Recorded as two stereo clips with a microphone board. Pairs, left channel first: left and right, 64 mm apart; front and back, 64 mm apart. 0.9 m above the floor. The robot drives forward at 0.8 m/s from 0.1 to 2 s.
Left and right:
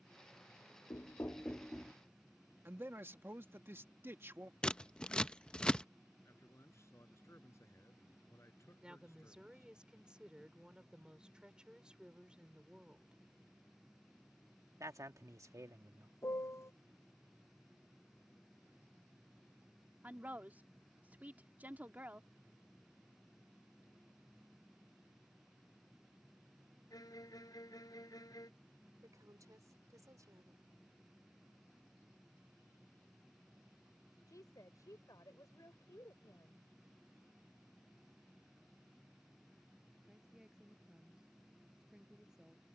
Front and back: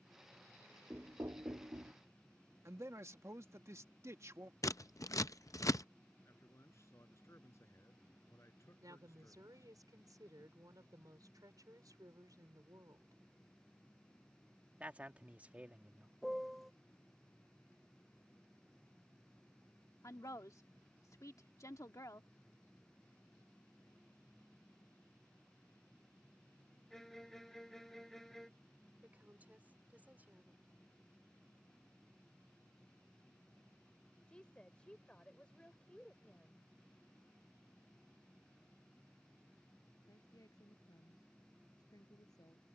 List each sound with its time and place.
0.9 s knocking: 120° left; by 1.9 s 160° left
2.6 s a man speaking: 140° right
4.6 s scissors: 15° left
6.2 s a man speaking: 45° left
8.8 s a woman speaking: 165° right
14.8 s a man speaking: 115° right
16.2 s a piano: 95° left
20.0 s a woman speaking: 30° right
26.9 s a violin: 85° left
29.0 s a woman speaking: 115° right
34.3 s a woman speaking: 75° left
40.1 s a woman speaking: 10° right